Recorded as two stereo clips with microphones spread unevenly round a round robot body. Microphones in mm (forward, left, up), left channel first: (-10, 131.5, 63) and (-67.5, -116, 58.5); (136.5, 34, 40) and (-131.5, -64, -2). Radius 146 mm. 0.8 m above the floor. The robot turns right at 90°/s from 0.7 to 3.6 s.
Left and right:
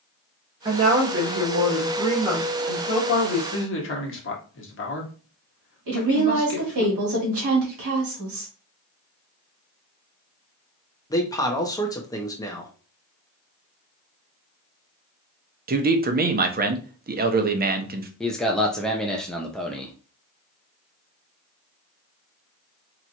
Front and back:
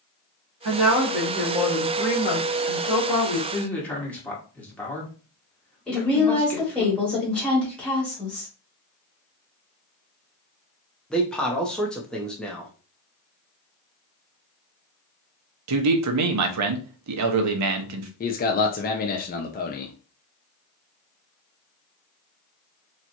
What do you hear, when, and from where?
0.7 s a woman speaking: 170° right, 1.4 m; by 3.4 s 75° left, 1.4 m
3.5 s a man speaking: 100° left, 1.5 m; by 6.9 s 110° left, 1.5 m
5.9 s a woman speaking: 70° right, 2 m
11.1 s a man speaking: 125° left, 1.0 m
15.7 s a man speaking: 155° right, 0.9 m
18.2 s a man speaking: 10° right, 0.6 m